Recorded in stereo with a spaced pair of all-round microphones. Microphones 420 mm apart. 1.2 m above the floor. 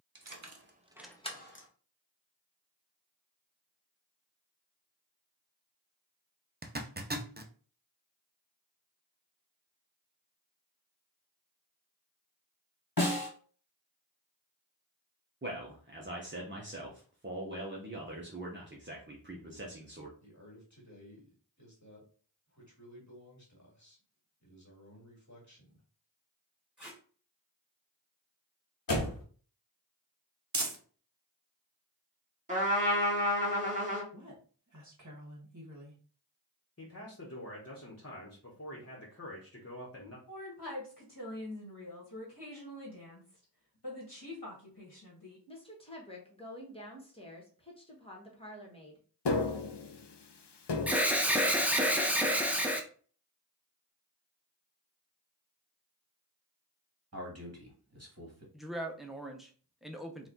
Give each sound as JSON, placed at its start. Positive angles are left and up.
{"t": 0.1, "sound": "keys jangling", "side_deg": -55, "distance_m": 0.8}
{"t": 6.6, "sound": "a zipper", "side_deg": -25, "distance_m": 0.5}
{"t": 13.0, "sound": "a snare drum", "side_deg": 50, "distance_m": 1.6}
{"t": 15.4, "sound": "a man speaking", "side_deg": -25, "distance_m": 0.8}
{"t": 20.2, "sound": "a man speaking", "side_deg": 40, "distance_m": 2.0}
{"t": 26.8, "sound": "tape being pulled", "side_deg": 0, "distance_m": 2.0}
{"t": 28.9, "sound": "a door slam", "side_deg": 55, "distance_m": 0.9}
{"t": 30.5, "sound": "crumpling", "side_deg": -40, "distance_m": 0.8}
{"t": 32.5, "sound": "a trumpet", "side_deg": -20, "distance_m": 1.3}
{"t": 34.1, "sound": "a woman speaking", "side_deg": -45, "distance_m": 1.3}
{"t": 36.8, "sound": "a man speaking", "side_deg": 35, "distance_m": 1.0}
{"t": 40.3, "sound": "a woman speaking", "side_deg": 55, "distance_m": 1.6}
{"t": 45.5, "sound": "a woman speaking", "side_deg": 15, "distance_m": 1.3}
{"t": 49.2, "sound": "tapping", "side_deg": 70, "distance_m": 0.5}
{"t": 50.9, "sound": "an alarm", "side_deg": -5, "distance_m": 0.5}
{"t": 57.1, "sound": "a man speaking", "side_deg": -35, "distance_m": 1.8}
{"t": 58.5, "sound": "a man speaking", "side_deg": 0, "distance_m": 0.6}